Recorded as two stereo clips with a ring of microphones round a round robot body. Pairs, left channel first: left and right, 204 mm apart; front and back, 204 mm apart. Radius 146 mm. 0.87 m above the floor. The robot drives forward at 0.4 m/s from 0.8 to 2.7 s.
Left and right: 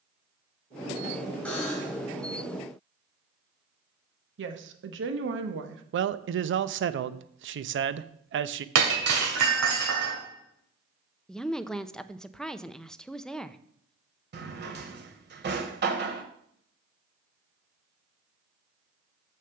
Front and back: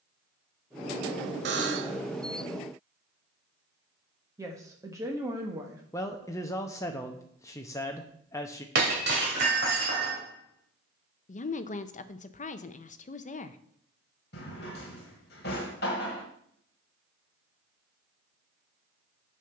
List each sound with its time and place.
1.4 s a buzzer: 175° left, 0.9 m
4.4 s a woman speaking: 105° right, 1.0 m
5.9 s a man speaking: 75° right, 0.6 m
8.8 s breaking glass: 120° right, 1.7 m
11.3 s a woman speaking: 5° left, 0.5 m
14.3 s a drawer: 55° right, 1.3 m